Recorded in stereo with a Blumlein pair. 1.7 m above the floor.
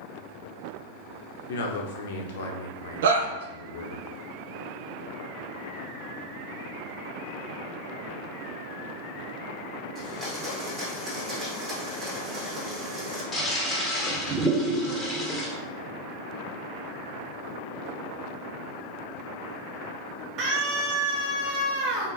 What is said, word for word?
You're not voting for me until I make my ah!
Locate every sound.
1.5 s a man speaking: 60° left, 0.9 m
3.0 s a shout: 60° right, 0.9 m
9.9 s a blender: 30° right, 1.8 m
13.3 s a toilet flushing: 10° left, 1.0 m
20.4 s a scream: 35° right, 2.5 m